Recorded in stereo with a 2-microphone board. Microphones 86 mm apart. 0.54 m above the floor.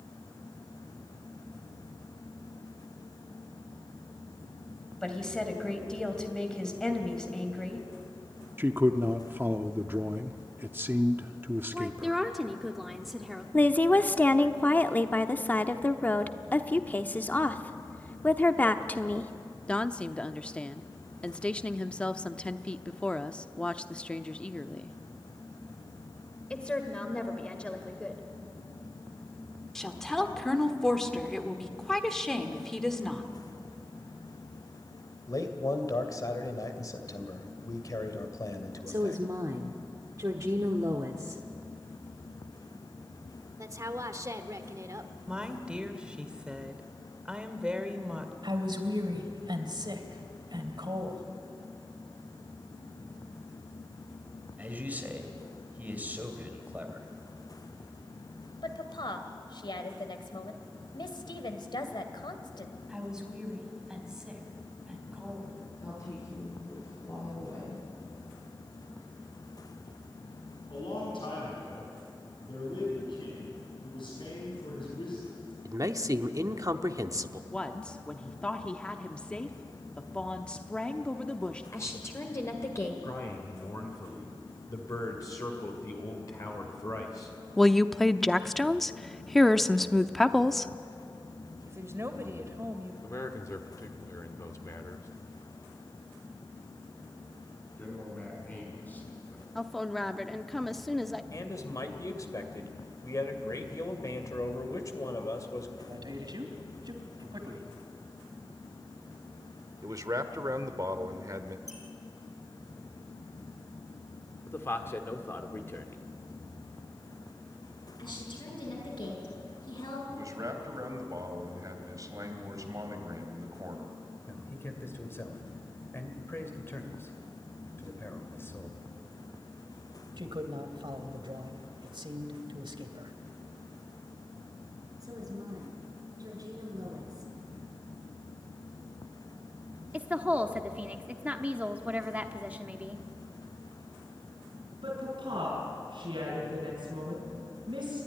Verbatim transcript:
But he said a great deal to make his enemies angry. She could not follow the drawing. It seemed to escape her. There aren't any good lines, said Harold. Lizzie was standing quietly by the side of the road a few paces off, with her back to me. Don seemed to understand, and stationing himself some ten feet before us, watched the strangers eagerly. It's certain I'll never be angelically good. Shall tell Colonel Forster it will be quite a shame if he does not. Late one dark Saturday night in September, we carried our plan into effect. So is mine, Georgina Lois. That's how I shan't reckon it up. My dear, she said, I am very much... I was weary and sick and cold. As you say, he is so good and clever. But Papa, she added the next moment, Miss Stevens does that constant. I was weary and sick and cold. I'll take you along the way. A long time ago, there lived a king who was famed for his wisdom. It may seem incomprehensible. Once, when he thought he had him safe, the fawn sprang over the bush. As she turned in at the gate, crying mournfully, the bird circled the old tower thrice. Well, you played jackstones? Here are some smooth pebbles. There's nobody at home. Americans are particular in those matters. General Matt Ames. I'll phone Robert and come as soon as I... And as might be expected, we had a great deal of banter over which one of us was... Did you? Did you? Quickly. It was wrapped around the bottle and had... The fox had no thought of returning. As she turned in at the gate, he held... It was wrapped around the bottle and had Miss Langmore's monogram in the corner. No, he kept this to himself, and praised returns to the peril of his soul. She could not follow the drawing. It seemed to escape her. So is mine, Georgina Lois. It's the hole, said the Phoenix. It's not measles, whatever that possession may be. But Papa, she added the next moment, Miss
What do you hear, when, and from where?
5.0 s a woman speaking: 10° left (ahead or behind), 2.5 m
8.6 s a man speaking: 25° right (ahead or behind), 0.7 m
11.7 s a woman speaking: centre (ahead or behind), 1.0 m
13.5 s a woman speaking: 20° left (ahead or behind), 0.9 m
19.7 s a woman speaking: 15° left (ahead or behind), 0.6 m
26.5 s a woman speaking: 15° left (ahead or behind), 1.8 m
29.8 s a woman speaking: 5° left (ahead or behind), 1.6 m
35.3 s a man speaking: 45° left (ahead or behind), 2 m
38.9 s a woman speaking: 40° right (ahead or behind), 1.2 m
43.6 s a woman speaking: 40° right (ahead or behind), 1.1 m
45.3 s a woman speaking: 10° right (ahead or behind), 2.0 m
48.4 s a woman speaking: 60° right (ahead or behind), 3 m
54.6 s a man speaking: 20° right (ahead or behind), 3 m
58.6 s a woman speaking: 65° left (ahead or behind), 2 m
62.9 s a woman speaking: 10° right (ahead or behind), 4 m
65.8 s a woman speaking: 40° left (ahead or behind), 9 m
70.7 s a man speaking: 75° left (ahead or behind), 5.5 m
75.7 s a man speaking: 40° right (ahead or behind), 0.8 m
77.5 s a woman speaking: 15° left (ahead or behind), 0.8 m
81.7 s a woman speaking: 35° left (ahead or behind), 1.8 m
83.0 s a man speaking: 45° left (ahead or behind), 2.5 m
87.6 s a woman speaking: 5° left (ahead or behind), 0.6 m
91.7 s a woman speaking: 35° right (ahead or behind), 2.5 m
93.0 s a man speaking: 40° left (ahead or behind), 1.3 m
97.8 s a man speaking: 20° left (ahead or behind), 5.5 m
99.5 s a woman speaking: centre (ahead or behind), 0.7 m
101.3 s a man speaking: 40° left (ahead or behind), 2.5 m
105.8 s a man speaking: 60° right (ahead or behind), 3 m
109.8 s a man speaking: 45° right (ahead or behind), 1.3 m
111.7 s a squeak: 40° left (ahead or behind), 3 m
114.5 s a man speaking: 30° left (ahead or behind), 1.5 m
118.0 s a woman speaking: 65° left (ahead or behind), 8 m
120.1 s a man speaking: 45° right (ahead or behind), 3 m
124.3 s a man speaking: 30° left (ahead or behind), 2.5 m
130.2 s a man speaking: 75° right (ahead or behind), 2 m
135.0 s a woman speaking: 45° right (ahead or behind), 6 m
139.9 s a woman speaking: 15° right (ahead or behind), 1.0 m
144.8 s a woman speaking: 80° right, 5.5 m